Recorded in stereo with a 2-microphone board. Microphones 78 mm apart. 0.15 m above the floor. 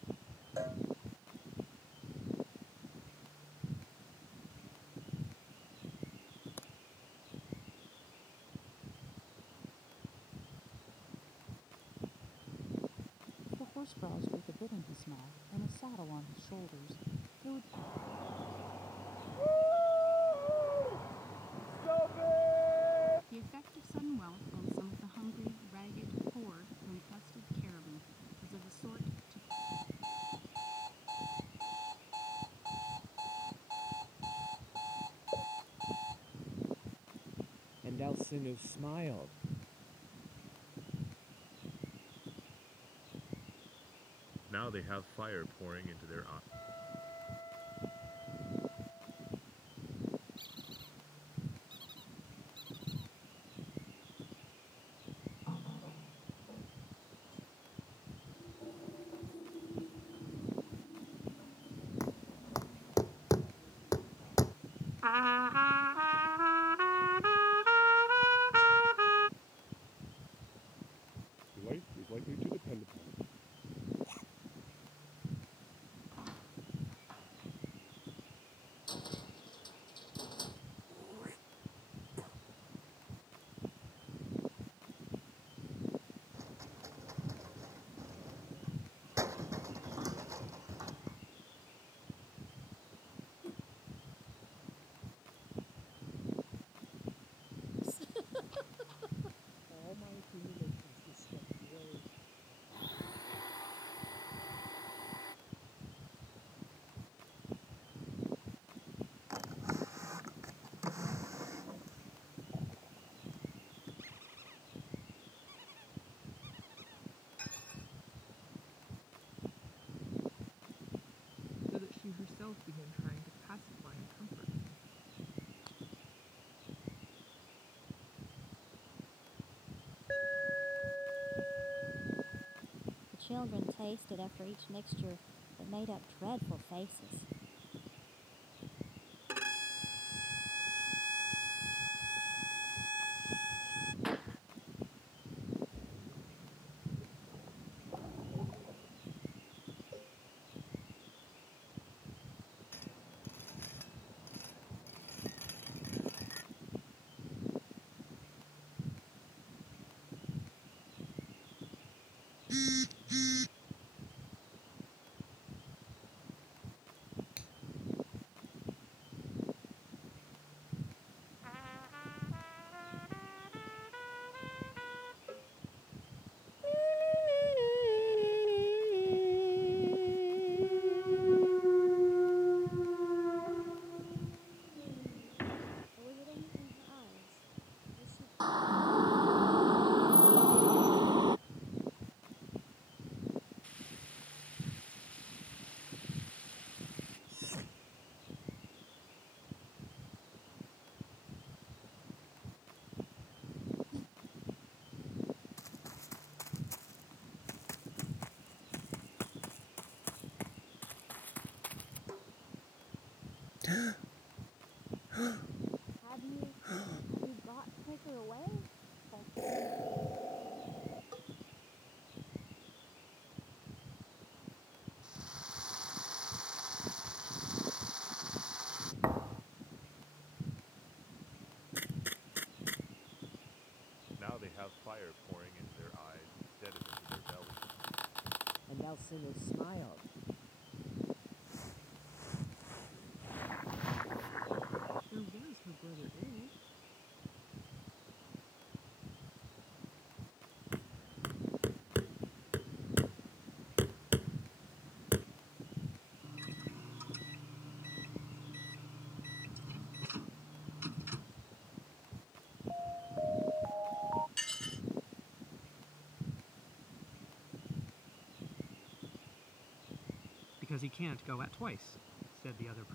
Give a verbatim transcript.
The horse browsed with a bit in his mouth and a saddle on his shoulders. It would... The effect of sudden wealth on some of the hungry, ragged, poor, and infested caribou was of a sort to... And Alcinu smiled. Now they have fire pouring into their eyes. Life is likely to depend upon it. All my accumulations this stuff way. So that she herself began trying to pacify and comfort him. Children tasted after each mixture that made up dreadful faces. Have you, have you got to take her away? Now they have fire pouring into their eyes instead of into their bellies. And Alcinu smiled. There was her brother Abe. Because he can't go at twice, said the other person.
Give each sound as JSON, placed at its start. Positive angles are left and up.
{"t": 0.6, "sound": "a cowbell", "side_deg": -45}
{"t": 6.6, "sound": "a crack", "side_deg": 30}
{"t": 13.5, "sound": "a woman speaking", "side_deg": 75}
{"t": 17.7, "sound": "a shout", "side_deg": 35}
{"t": 23.3, "sound": "a woman speaking", "side_deg": -10}
{"t": 29.5, "sound": "an alarm clock", "side_deg": -45}
{"t": 35.3, "sound": "a pop", "side_deg": 70}
{"t": 37.8, "sound": "a woman speaking", "side_deg": -30}
{"t": 44.5, "sound": "a man speaking", "side_deg": -20}
{"t": 46.5, "sound": "a flute", "side_deg": 55}
{"t": 50.4, "sound": "a squeak", "side_deg": -75}
{"t": 55.5, "sound": "a running tap", "side_deg": 70}
{"t": 62.0, "sound": "knocking", "side_deg": 45}
{"t": 65.0, "sound": "a trumpet", "side_deg": -35}
{"t": 71.6, "sound": "a man speaking", "side_deg": 20}
{"t": 74.0, "sound": "a zipper", "side_deg": 35}
{"t": 76.1, "sound": "a squeak", "side_deg": -10}
{"t": 78.9, "sound": "a cupboard door", "side_deg": 75}
{"t": 80.9, "sound": "throat clearing", "side_deg": -35}
{"t": 86.3, "sound": "a rattle", "side_deg": -40}
{"t": 89.9, "sound": "a squeak", "side_deg": -50}
{"t": 93.4, "sound": "a whoosh", "side_deg": 35}
{"t": 97.8, "sound": "a giggle", "side_deg": -5}
{"t": 99.7, "sound": "a woman speaking", "side_deg": 40}
{"t": 102.7, "sound": "a blender", "side_deg": 55}
{"t": 109.3, "sound": "a drawer", "side_deg": -40}
{"t": 114.0, "sound": "a squeak", "side_deg": -30}
{"t": 117.4, "sound": "dishes clattering", "side_deg": 20}
{"t": 121.7, "sound": "a woman speaking", "side_deg": -15}
{"t": 125.7, "sound": "breaking glass", "side_deg": 75}
{"t": 130.1, "sound": "an alarm", "side_deg": 15}
{"t": 133.1, "sound": "a woman speaking", "side_deg": -20}
{"t": 139.3, "sound": "a violin", "side_deg": -30}
{"t": 144.0, "sound": "a gunshot", "side_deg": -5}
{"t": 145.7, "sound": "a splash", "side_deg": -50}
{"t": 149.9, "sound": "a cowbell", "side_deg": -60}
{"t": 152.7, "sound": "a clink", "side_deg": 25}
{"t": 162.5, "sound": "a phone buzzing", "side_deg": -50}
{"t": 167.4, "sound": "a finger snap", "side_deg": -15}
{"t": 171.4, "sound": "a trumpet", "side_deg": -5}
{"t": 175.3, "sound": "a cowbell", "side_deg": -25}
{"t": 176.6, "sound": "singing", "side_deg": 35}
{"t": 180.5, "sound": "a clunk", "side_deg": 25}
{"t": 186.0, "sound": "a woman speaking", "side_deg": -40}
{"t": 188.4, "sound": "a siren", "side_deg": -65}
{"t": 193.6, "sound": "frying", "side_deg": 15}
{"t": 197.3, "sound": "a thud", "side_deg": -35}
{"t": 203.9, "sound": "a whoosh", "side_deg": -70}
{"t": 205.6, "sound": "running footsteps", "side_deg": 40}
{"t": 212.1, "sound": "a snare drum", "side_deg": -35}
{"t": 213.6, "sound": "a gasp", "side_deg": 55}
{"t": 216.0, "sound": "a woman speaking", "side_deg": 70}
{"t": 219.4, "sound": "an explosion", "side_deg": 40}
{"t": 221.1, "sound": "a bell", "side_deg": -65}
{"t": 225.0, "sound": "a drill", "side_deg": -10}
{"t": 229.0, "sound": "a thud", "side_deg": -40}
{"t": 231.8, "sound": "a gunshot", "side_deg": -25}
{"t": 234.2, "sound": "a man speaking", "side_deg": -20}
{"t": 236.7, "sound": "a squeak", "side_deg": 25}
{"t": 238.7, "sound": "a woman speaking", "side_deg": 80}
{"t": 241.4, "sound": "footsteps", "side_deg": 40}
{"t": 243.3, "sound": "boiling", "side_deg": 35}
{"t": 245.1, "sound": "a woman speaking", "side_deg": -30}
{"t": 250.7, "sound": "knocking", "side_deg": -25}
{"t": 256.2, "sound": "a microwave", "side_deg": -30}
{"t": 262.7, "sound": "an alarm", "side_deg": -40}
{"t": 264.4, "sound": "dishes clattering", "side_deg": 5}
{"t": 270.6, "sound": "a man speaking", "side_deg": 15}